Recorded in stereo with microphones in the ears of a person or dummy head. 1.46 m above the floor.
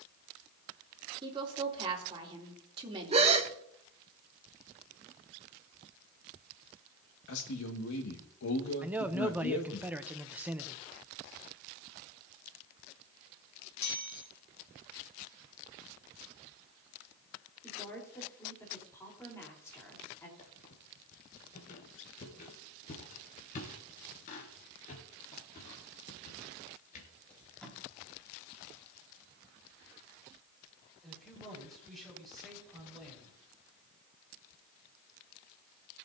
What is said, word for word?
People still pass by him. Too many. Ask the young lady, Olga. I know of nobody of Confederates in the vicinity. He guards the sleep of his pauper master at the... In a few moments, we shall be safe on land.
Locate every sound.
1.2 s a woman speaking: 25° right (ahead or behind), 3.5 m
3.1 s a gasp: 30° right (ahead or behind), 1.0 m
7.3 s a man speaking: 70° left (ahead or behind), 2.0 m
8.8 s a man speaking: 15° right (ahead or behind), 0.8 m
13.8 s a chime: 15° left (ahead or behind), 6 m
17.6 s a woman speaking: 15° left (ahead or behind), 4.5 m
20.4 s a squeak: 45° left (ahead or behind), 3 m
27.3 s tape being pulled: 5° left (ahead or behind), 4 m
31.0 s a man speaking: centre (ahead or behind), 5.5 m